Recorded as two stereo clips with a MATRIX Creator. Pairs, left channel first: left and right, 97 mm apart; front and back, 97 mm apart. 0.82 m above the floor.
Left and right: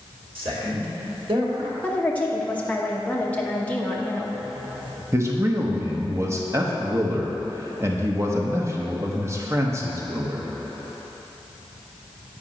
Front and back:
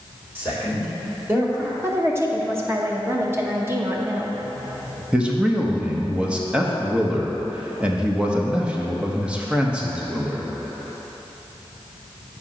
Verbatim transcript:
Second, there... Whether her ticket was by way of Leamington I do not know. His real name was F. Willard, and he was a nephew of Miss Frances Willard.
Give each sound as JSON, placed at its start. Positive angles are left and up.
{"t": 0.3, "sound": "a man speaking", "azimuth_deg": -110, "distance_m": 2.0}
{"t": 1.8, "sound": "a woman speaking", "azimuth_deg": 145, "distance_m": 0.9}
{"t": 5.1, "sound": "a man speaking", "azimuth_deg": -110, "distance_m": 0.9}